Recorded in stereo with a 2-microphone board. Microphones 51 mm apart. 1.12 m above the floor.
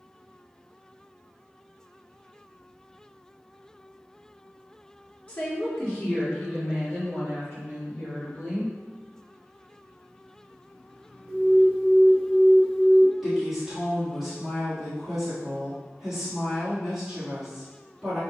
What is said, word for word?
Say, look here, he demanded one afternoon irritably. Dickie's tone was mildly quizzical, his smile mischievous, but I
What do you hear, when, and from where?
5.3 s a woman speaking: 25° left (ahead or behind), 0.8 m; by 8.7 s 15° left (ahead or behind), 5.5 m
11.3 s an alarm: 25° right (ahead or behind), 1.2 m
13.2 s a woman speaking: 5° right (ahead or behind), 1.7 m